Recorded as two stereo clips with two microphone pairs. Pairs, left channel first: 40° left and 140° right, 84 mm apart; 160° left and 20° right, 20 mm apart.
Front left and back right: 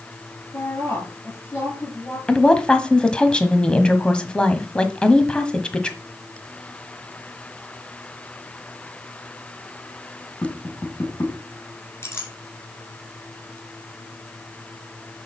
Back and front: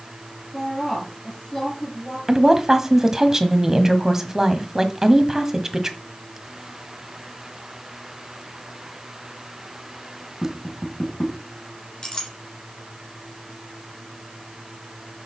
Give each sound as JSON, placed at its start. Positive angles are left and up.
{"t": 0.5, "sound": "a woman speaking", "azimuth_deg": 100, "distance_m": 4.5}
{"t": 2.3, "sound": "a woman speaking", "azimuth_deg": -30, "distance_m": 1.2}
{"t": 10.4, "sound": "tapping", "azimuth_deg": 105, "distance_m": 4.5}
{"t": 12.0, "sound": "a clink", "azimuth_deg": 95, "distance_m": 2.5}